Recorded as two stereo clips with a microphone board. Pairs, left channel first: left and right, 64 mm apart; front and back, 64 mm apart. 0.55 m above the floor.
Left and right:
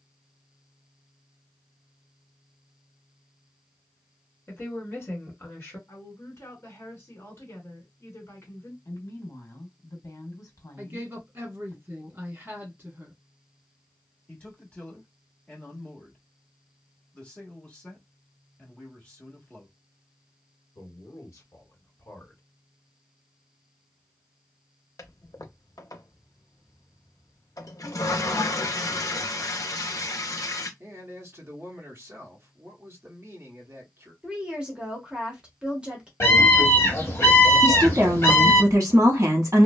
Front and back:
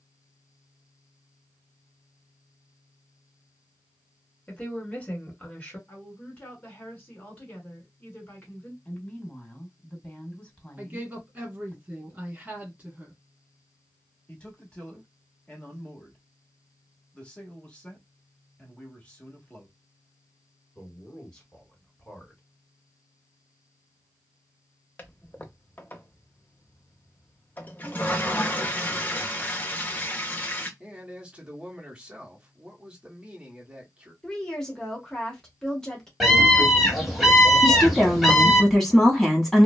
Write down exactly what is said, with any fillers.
If they were missing on a short I will root out the heresy altogether, either by convincing. And meanwhile, the band was playing. I gave up everything I had to her. He took the tiller and unmoored. The sail was set, and we were soon afloat. The world's falling apart. And as to the woman herself, what was the meaning of that cure? Three years ago, Kraft, Bill Judkins. He stood there a moment with her small hands un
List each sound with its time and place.
4.5 s a woman speaking: 55° left, 1.6 m
5.9 s a woman speaking: 55° left, 1.4 m
8.8 s a woman speaking: 65° left, 1.3 m
10.8 s a woman speaking: 130° right, 1.5 m
14.3 s a man speaking: 45° left, 1.1 m
20.8 s a man speaking: 75° left, 1.3 m
25.0 s a toilet flushing: 60° left, 0.6 m
30.8 s a man speaking: 110° right, 1.0 m
34.2 s a woman speaking: 55° right, 0.9 m
36.2 s a scream: 90° left, 1.2 m
37.6 s a woman speaking: 90° right, 0.9 m